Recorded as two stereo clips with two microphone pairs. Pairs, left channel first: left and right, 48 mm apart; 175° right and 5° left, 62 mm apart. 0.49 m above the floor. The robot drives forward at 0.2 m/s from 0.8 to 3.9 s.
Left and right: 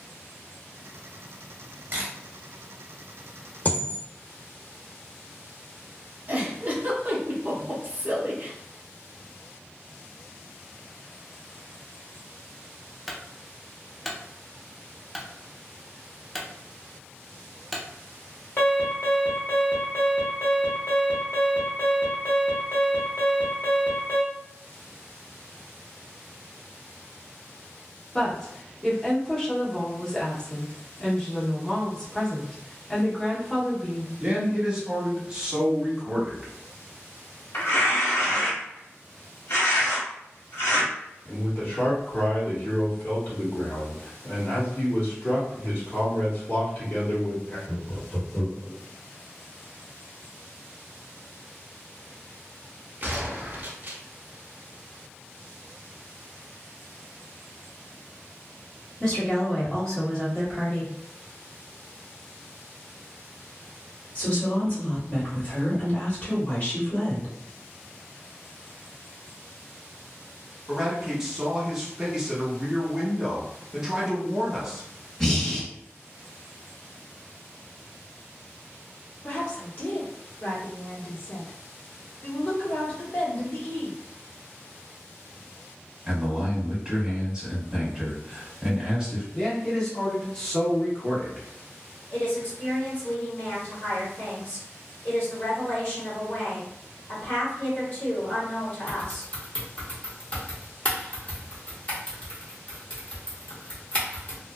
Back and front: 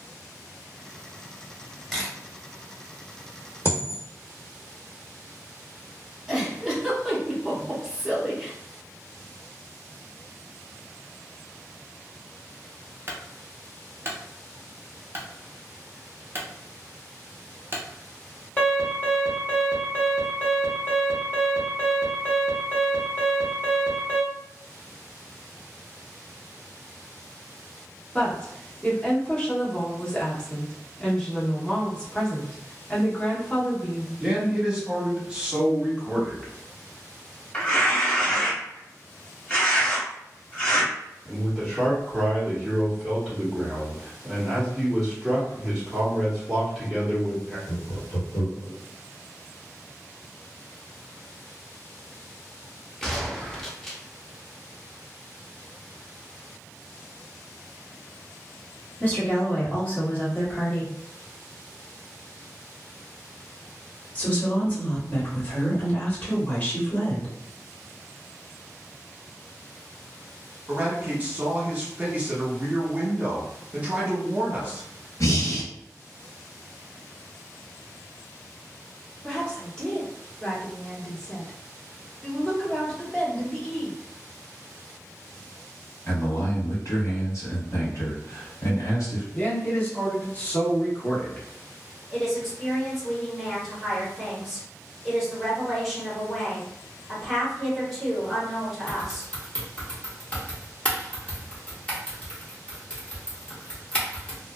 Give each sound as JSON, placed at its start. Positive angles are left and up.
{"t": 1.9, "sound": "a camera shutter", "azimuth_deg": -85, "distance_m": 1.0}
{"t": 3.6, "sound": "a dropped coin", "azimuth_deg": 140, "distance_m": 1.2}
{"t": 6.3, "sound": "a giggle", "azimuth_deg": -70, "distance_m": 0.9}
{"t": 13.1, "sound": "a clunk", "azimuth_deg": 5, "distance_m": 0.6}
{"t": 18.6, "sound": "an alarm", "azimuth_deg": 125, "distance_m": 1.0}
{"t": 28.1, "sound": "a woman speaking", "azimuth_deg": 135, "distance_m": 0.7}
{"t": 34.2, "sound": "a man speaking", "azimuth_deg": -45, "distance_m": 0.8}
{"t": 37.5, "sound": "tearing paper", "azimuth_deg": 115, "distance_m": 1.4}
{"t": 41.2, "sound": "a man speaking", "azimuth_deg": 100, "distance_m": 1.0}
{"t": 47.7, "sound": "laughter", "azimuth_deg": 150, "distance_m": 1.3}
{"t": 53.0, "sound": "a gunshot", "azimuth_deg": -95, "distance_m": 0.6}
{"t": 59.0, "sound": "a woman speaking", "azimuth_deg": 150, "distance_m": 1.2}
{"t": 64.2, "sound": "a woman speaking", "azimuth_deg": 130, "distance_m": 1.7}
{"t": 70.7, "sound": "a man speaking", "azimuth_deg": -15, "distance_m": 0.9}
{"t": 75.2, "sound": "breathing", "azimuth_deg": 170, "distance_m": 0.7}
{"t": 79.2, "sound": "a woman speaking", "azimuth_deg": 115, "distance_m": 1.1}
{"t": 86.1, "sound": "a man speaking", "azimuth_deg": -160, "distance_m": 1.4}
{"t": 89.3, "sound": "a man speaking", "azimuth_deg": 155, "distance_m": 0.8}
{"t": 92.1, "sound": "a woman speaking", "azimuth_deg": 95, "distance_m": 1.4}
{"t": 98.9, "sound": "typing on a keyboard", "azimuth_deg": 130, "distance_m": 1.0}